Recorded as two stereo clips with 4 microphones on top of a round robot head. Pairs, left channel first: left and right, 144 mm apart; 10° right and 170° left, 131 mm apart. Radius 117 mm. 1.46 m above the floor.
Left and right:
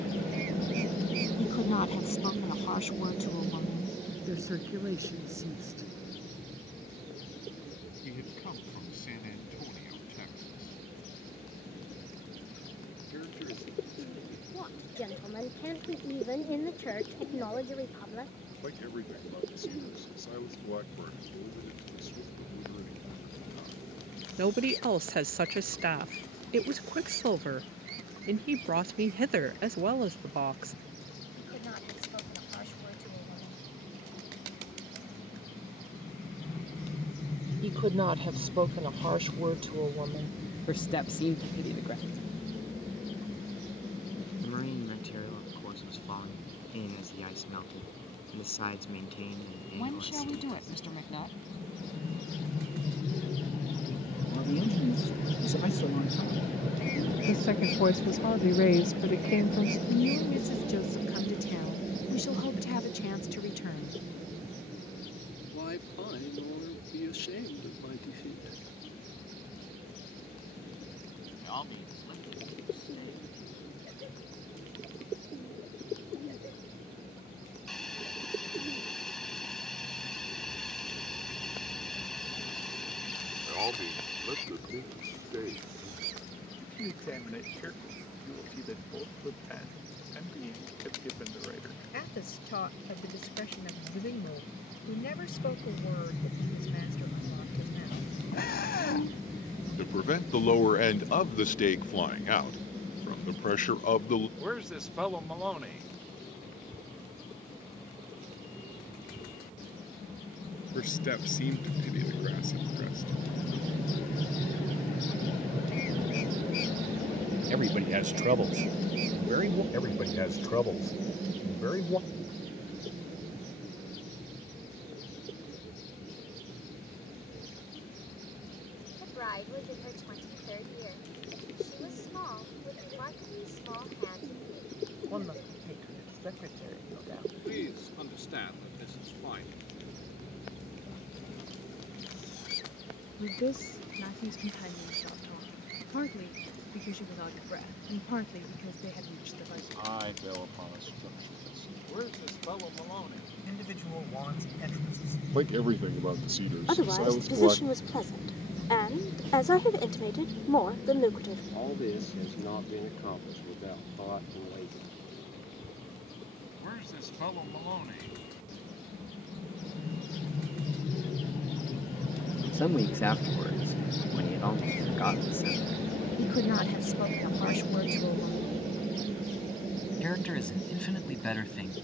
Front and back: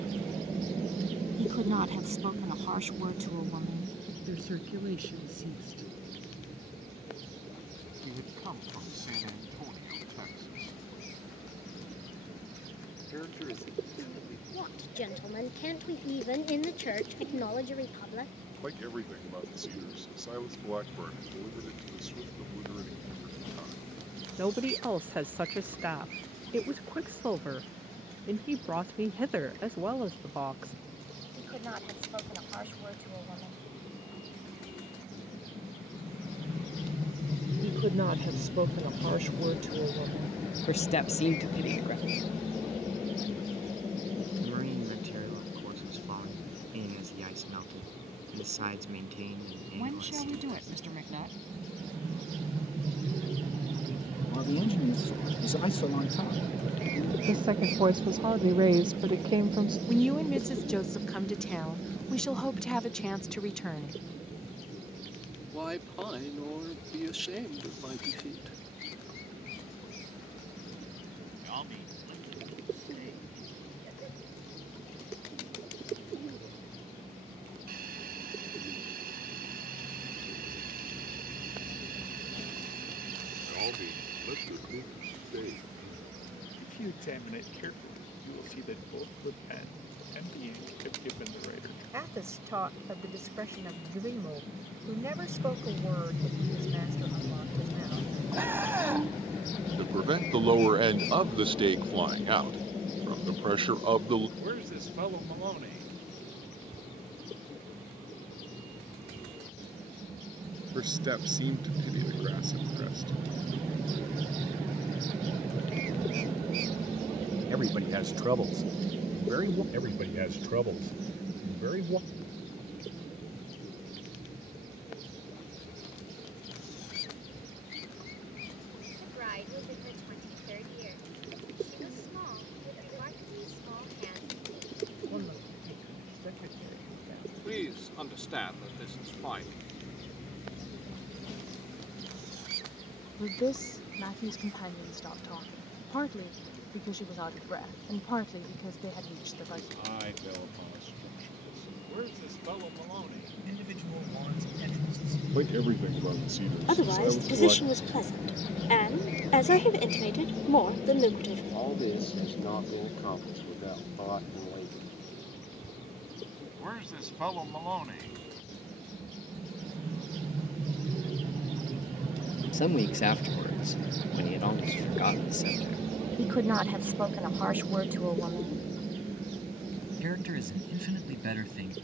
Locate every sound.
1.4 s a woman speaking: 135° left
4.3 s a woman speaking: 160° right
8.0 s a man speaking: 110° left
13.1 s a man speaking: 60° left
14.5 s a woman speaking: 10° left
18.6 s a man speaking: 85° left
24.4 s a woman speaking: 110° right
31.4 s a woman speaking: 95° left
37.6 s a woman speaking: 140° right
40.7 s a man speaking: 25° left
44.4 s a man speaking: 140° left
49.8 s a woman speaking: 140° left
54.3 s a man speaking: 40° left
57.3 s a woman speaking: 115° left
59.9 s a woman speaking: 75° left
65.4 s a woman speaking: 85° left
71.4 s a man speaking: 150° left
77.7 s a hiss: straight behind
83.5 s a man speaking: 160° right
86.6 s a man speaking: 10° left
91.9 s a woman speaking: 100° left
98.3 s a scream: 95° left
99.8 s a man speaking: 120° left
104.4 s a man speaking: 175° right
110.8 s a man speaking: 115° left
117.5 s a man speaking: 125° right
119.7 s a man speaking: 160° left
129.0 s a woman speaking: 155° left
135.1 s a woman speaking: 165° right
137.5 s a man speaking: 75° left
143.2 s a woman speaking: 50° left
149.5 s a man speaking: 145° right
151.9 s a man speaking: 140° left
153.5 s a man speaking: 165° left
155.3 s a man speaking: 140° right
156.7 s a woman speaking: 20° left
161.5 s a man speaking: 35° left
166.6 s a man speaking: 90° left
172.5 s a man speaking: 10° left
176.2 s a woman speaking: 95° left
180.0 s a man speaking: 175° left